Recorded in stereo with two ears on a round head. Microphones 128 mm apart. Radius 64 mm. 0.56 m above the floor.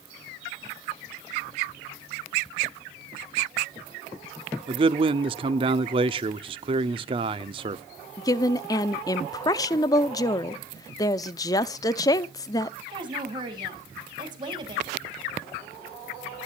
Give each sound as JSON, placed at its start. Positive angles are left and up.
{"t": 4.7, "sound": "a man speaking", "side_deg": -35, "distance_m": 0.9}
{"t": 8.2, "sound": "a woman speaking", "side_deg": 25, "distance_m": 0.6}
{"t": 12.9, "sound": "a woman speaking", "side_deg": -35, "distance_m": 4.0}